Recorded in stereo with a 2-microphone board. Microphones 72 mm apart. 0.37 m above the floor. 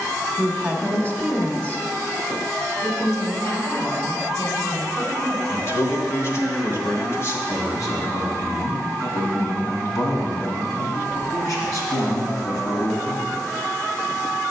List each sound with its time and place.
0.4 s a woman speaking: 20° left (ahead or behind), 1.1 m
2.8 s a woman speaking: 45° left (ahead or behind), 2 m
5.5 s a man speaking: 45° left (ahead or behind), 1.0 m
7.5 s a man speaking: 60° left (ahead or behind), 2.0 m